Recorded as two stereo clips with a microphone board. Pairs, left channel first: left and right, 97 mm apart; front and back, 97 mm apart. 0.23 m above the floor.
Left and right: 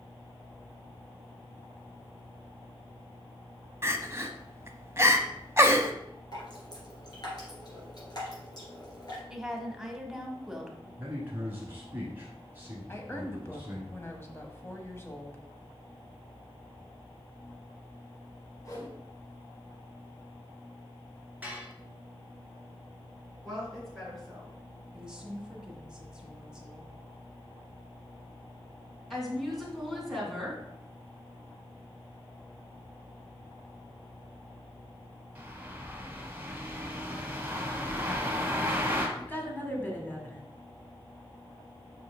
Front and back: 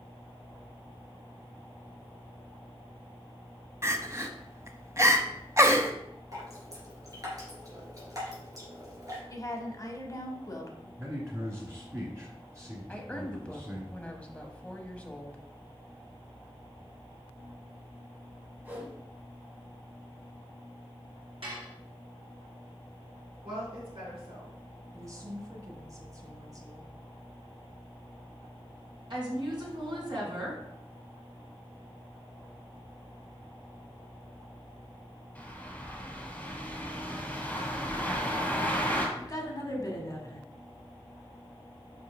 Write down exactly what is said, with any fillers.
He had an eider-down quilt. Many turns of speech seemed I earned the book when I was about four years old. Well, it's better so. Be soon forgiven, said Sir Lancelot. As musical as ever. Got another bit of evidence.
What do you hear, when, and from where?
3.8 s crying: 135° right, 0.7 m
6.3 s dripping: 130° left, 2.5 m
9.3 s a woman speaking: 10° right, 1.1 m
11.0 s a man speaking: 145° right, 1.2 m
12.9 s a woman speaking: 65° left, 1.0 m
18.6 s a whoosh: 115° left, 1.8 m
21.4 s dishes clattering: 165° right, 2.5 m
23.4 s a woman speaking: 175° left, 3.5 m
24.9 s a woman speaking: 165° right, 1.4 m
29.1 s a woman speaking: 175° left, 2.5 m
35.4 s a bird: 50° right, 1.6 m
39.2 s a woman speaking: 25° left, 1.6 m